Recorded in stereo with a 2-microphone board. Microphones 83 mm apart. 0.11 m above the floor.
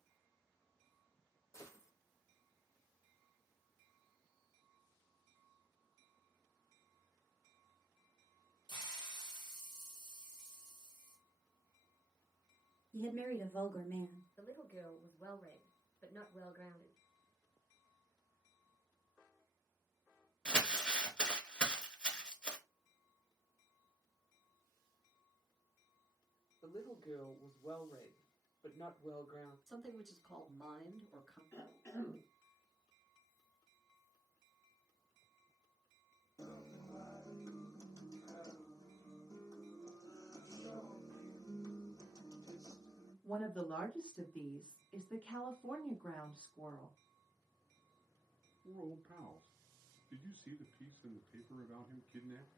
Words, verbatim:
He had married a vulgar man. The little girl was well-read, but not well-grounded. The little girl was well-read, but not well-grounded. Something which is called mind or com- One of the largest of these is the California ground squirrel. We're old pals. Did you see the piece in the paper about him kidnapped?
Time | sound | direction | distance
1.5 | a gunshot | 40° left (ahead or behind) | 0.8 m
8.7 | a hiss | 65° left (ahead or behind) | 1.5 m
12.9 | a woman speaking | 30° left (ahead or behind) | 1.4 m
14.4 | a woman speaking | 25° left (ahead or behind) | 1.2 m
20.4 | crumpling | 10° left (ahead or behind) | 0.9 m
26.6 | a woman speaking | 50° left (ahead or behind) | 1.6 m
29.7 | a man speaking | centre (ahead or behind) | 1.2 m
31.5 | a cough | 30° left (ahead or behind) | 2 m
36.4 | a guitar | 45° left (ahead or behind) | 1.4 m
43.2 | a woman speaking | 15° left (ahead or behind) | 1.1 m
48.6 | a man speaking | 15° right (ahead or behind) | 1.5 m